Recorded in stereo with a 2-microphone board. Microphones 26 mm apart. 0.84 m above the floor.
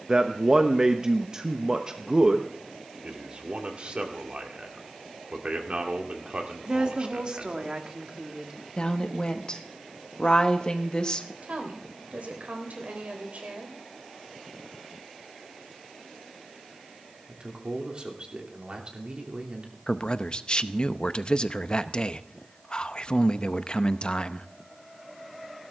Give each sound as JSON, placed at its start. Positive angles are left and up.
{"t": 0.1, "sound": "a man speaking", "side_deg": -25, "distance_m": 0.9}
{"t": 3.0, "sound": "a man speaking", "side_deg": -45, "distance_m": 2.0}
{"t": 6.7, "sound": "a woman speaking", "side_deg": -35, "distance_m": 1.9}
{"t": 8.8, "sound": "a woman speaking", "side_deg": 35, "distance_m": 1.3}
{"t": 11.4, "sound": "a woman speaking", "side_deg": -70, "distance_m": 3.5}
{"t": 17.3, "sound": "a man speaking", "side_deg": -40, "distance_m": 3.0}
{"t": 19.9, "sound": "a man speaking", "side_deg": 35, "distance_m": 0.7}